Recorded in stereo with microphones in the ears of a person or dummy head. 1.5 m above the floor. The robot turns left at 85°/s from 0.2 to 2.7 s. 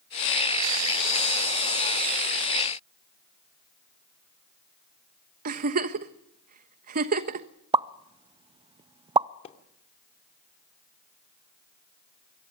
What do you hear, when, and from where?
5.5 s a giggle: 45° right (ahead or behind), 1.3 m
7.7 s a pop: 25° right (ahead or behind), 0.5 m
9.4 s a splash: 30° left (ahead or behind), 2.5 m